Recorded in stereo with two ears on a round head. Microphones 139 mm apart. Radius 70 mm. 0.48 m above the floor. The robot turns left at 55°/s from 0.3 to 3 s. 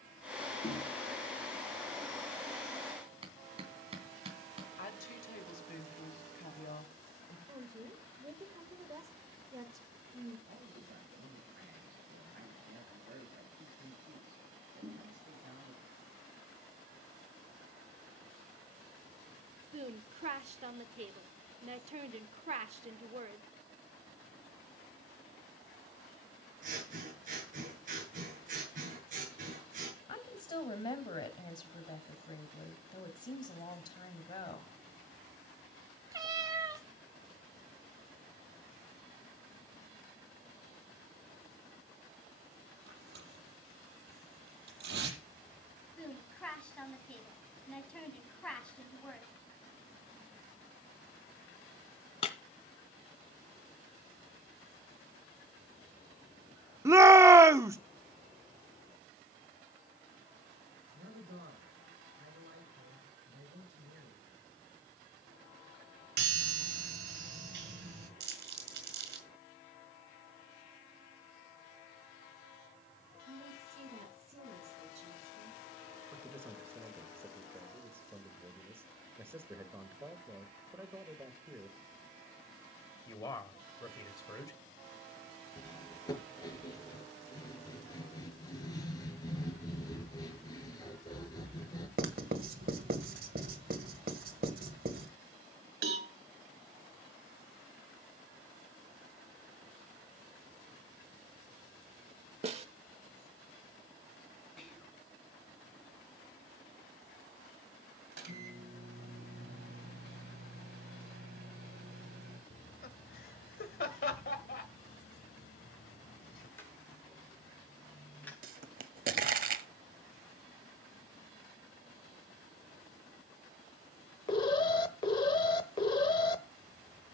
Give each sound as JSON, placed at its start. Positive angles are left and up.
{"t": 0.6, "sound": "knocking", "side_deg": 15, "distance_m": 6.5}
{"t": 3.2, "sound": "a clap", "side_deg": -40, "distance_m": 3.0}
{"t": 4.8, "sound": "a woman speaking", "side_deg": 60, "distance_m": 2.5}
{"t": 7.5, "sound": "a woman speaking", "side_deg": -30, "distance_m": 1.8}
{"t": 10.5, "sound": "a man speaking", "side_deg": -60, "distance_m": 8.0}
{"t": 14.8, "sound": "knocking", "side_deg": -35, "distance_m": 7.0}
{"t": 19.7, "sound": "a woman speaking", "side_deg": -45, "distance_m": 1.0}
{"t": 26.6, "sound": "scissors", "side_deg": -55, "distance_m": 9.0}
{"t": 30.1, "sound": "a woman speaking", "side_deg": 35, "distance_m": 3.0}
{"t": 36.1, "sound": "a cat meowing", "side_deg": -25, "distance_m": 1.5}
{"t": 42.9, "sound": "tearing paper", "side_deg": -80, "distance_m": 8.0}
{"t": 46.0, "sound": "a woman speaking", "side_deg": 5, "distance_m": 4.0}
{"t": 52.2, "sound": "breaking glass", "side_deg": 40, "distance_m": 1.5}
{"t": 56.9, "sound": "a shout", "side_deg": -20, "distance_m": 0.7}
{"t": 60.9, "sound": "a man speaking", "side_deg": -80, "distance_m": 7.0}
{"t": 66.2, "sound": "a chime", "side_deg": -80, "distance_m": 3.5}
{"t": 68.2, "sound": "crumpling", "side_deg": -80, "distance_m": 5.0}
{"t": 73.3, "sound": "a woman speaking", "side_deg": -45, "distance_m": 6.0}
{"t": 76.1, "sound": "a man speaking", "side_deg": -15, "distance_m": 1.5}
{"t": 83.1, "sound": "a man speaking", "side_deg": 25, "distance_m": 2.0}
{"t": 85.6, "sound": "cutlery clinking", "side_deg": 25, "distance_m": 4.0}
{"t": 92.0, "sound": "writing", "side_deg": -60, "distance_m": 1.8}
{"t": 95.8, "sound": "a cowbell", "side_deg": -70, "distance_m": 3.0}
{"t": 102.4, "sound": "a snare drum", "side_deg": -45, "distance_m": 0.9}
{"t": 104.6, "sound": "whispering", "side_deg": 0, "distance_m": 5.0}
{"t": 108.1, "sound": "a microwave", "side_deg": -70, "distance_m": 3.0}
{"t": 112.5, "sound": "laughter", "side_deg": 60, "distance_m": 1.8}
{"t": 116.6, "sound": "footsteps", "side_deg": 15, "distance_m": 4.0}
{"t": 118.4, "sound": "a pop", "side_deg": -60, "distance_m": 0.9}
{"t": 124.3, "sound": "an alarm", "side_deg": 30, "distance_m": 1.2}